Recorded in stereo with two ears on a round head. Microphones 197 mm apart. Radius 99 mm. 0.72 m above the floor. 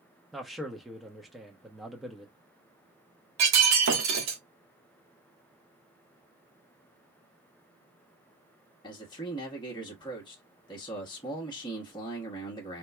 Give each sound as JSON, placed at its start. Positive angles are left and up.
{"t": 0.3, "sound": "a man speaking", "side_deg": 0, "distance_m": 0.8}
{"t": 3.4, "sound": "breaking glass", "side_deg": -85, "distance_m": 1.4}
{"t": 8.8, "sound": "a man speaking", "side_deg": 20, "distance_m": 1.2}